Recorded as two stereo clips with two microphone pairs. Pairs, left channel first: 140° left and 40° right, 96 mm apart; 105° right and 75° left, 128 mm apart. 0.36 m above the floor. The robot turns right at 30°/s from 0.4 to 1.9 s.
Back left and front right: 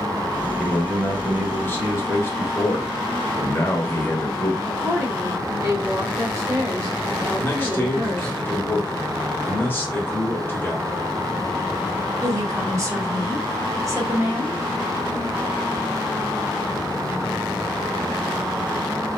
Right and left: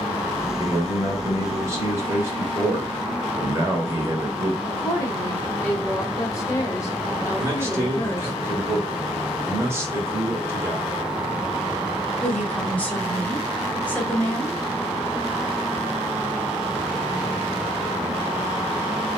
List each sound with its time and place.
0.6 s a man speaking: 70° left, 1.0 m; by 4.5 s 110° left, 1.0 m
4.6 s a woman speaking: 60° right, 1.1 m
7.4 s a man speaking: 110° left, 1.1 m
12.2 s a woman speaking: 35° right, 1.1 m